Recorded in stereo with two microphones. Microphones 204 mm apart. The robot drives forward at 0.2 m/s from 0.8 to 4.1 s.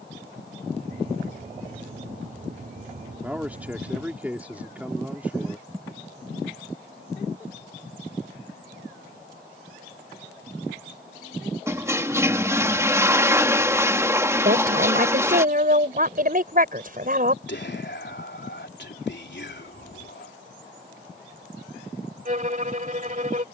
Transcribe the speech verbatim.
Bowers checks every case as it comes on shore. But I'm back to seeing her, they'll want me to make records for that all. Dare to be you.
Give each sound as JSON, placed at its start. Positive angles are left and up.
{"t": 3.2, "sound": "a man speaking", "side_deg": -10}
{"t": 5.7, "sound": "a thud", "side_deg": -20}
{"t": 11.7, "sound": "a toilet flushing", "side_deg": -15}
{"t": 14.4, "sound": "a woman speaking", "side_deg": -45}
{"t": 17.5, "sound": "whispering", "side_deg": 60}
{"t": 22.2, "sound": "a violin", "side_deg": -40}